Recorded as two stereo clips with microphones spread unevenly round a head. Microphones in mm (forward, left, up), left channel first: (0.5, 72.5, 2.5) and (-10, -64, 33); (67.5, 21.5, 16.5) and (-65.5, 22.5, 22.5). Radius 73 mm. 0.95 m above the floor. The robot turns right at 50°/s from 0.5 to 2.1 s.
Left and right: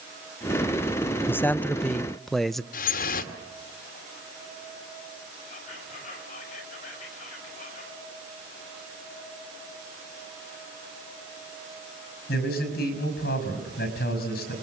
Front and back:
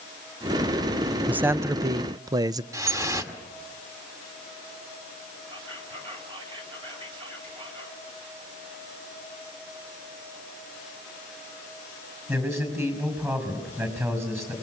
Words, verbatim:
Misanthropy plays There isn't the no proverb that tells us that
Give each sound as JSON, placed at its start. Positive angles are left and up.
{"t": 1.3, "sound": "a man speaking", "azimuth_deg": 105, "distance_m": 0.5}
{"t": 2.7, "sound": "dripping", "azimuth_deg": 110, "distance_m": 1.9}
{"t": 5.5, "sound": "whispering", "azimuth_deg": 125, "distance_m": 5.5}
{"t": 12.3, "sound": "a man speaking", "azimuth_deg": 110, "distance_m": 5.5}